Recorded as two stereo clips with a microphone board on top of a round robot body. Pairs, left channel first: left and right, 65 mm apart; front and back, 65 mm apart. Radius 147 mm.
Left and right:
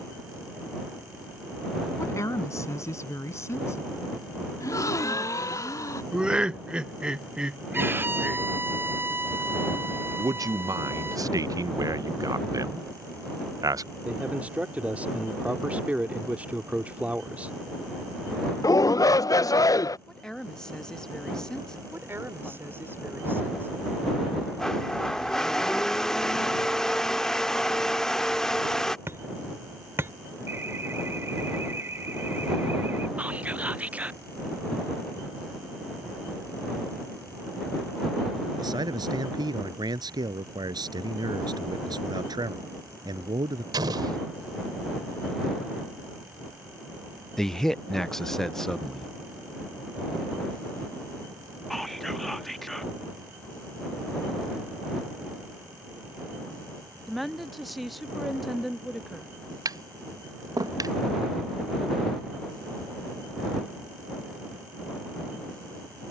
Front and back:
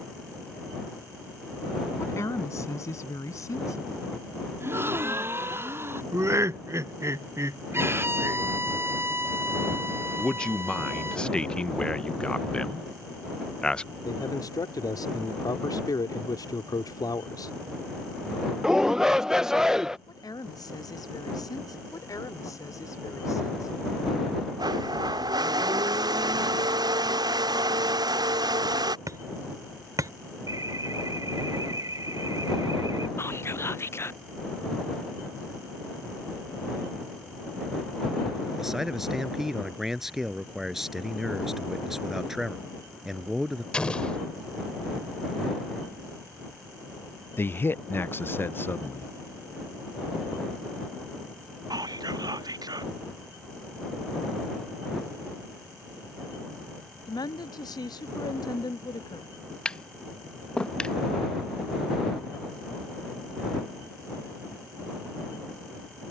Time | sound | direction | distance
2.0 | a woman speaking | 50° left | ?
4.6 | a gasp | 130° left | ?
6.1 | laughter | 160° right | ?
7.7 | a violin | 135° right | ?
10.2 | a man speaking | 75° right | ?
14.1 | a man speaking | 20° right | ?
18.6 | a shout | 100° left | ?
20.1 | a woman speaking | 10° left | ?
21.9 | a woman speaking | 35° right | ?
24.6 | a blender | 175° left | ?
29.1 | hammering | 145° right | ?
30.5 | an alarm | 150° right | ?
33.2 | whispering | 30° right | ?
38.6 | a man speaking | 95° right | ?
43.7 | an explosion | 75° right | ?
47.4 | a man speaking | 10° left | ?
51.7 | whispering | straight behind | ?
57.1 | a woman speaking | straight ahead | ?
59.6 | tapping | 75° right | ?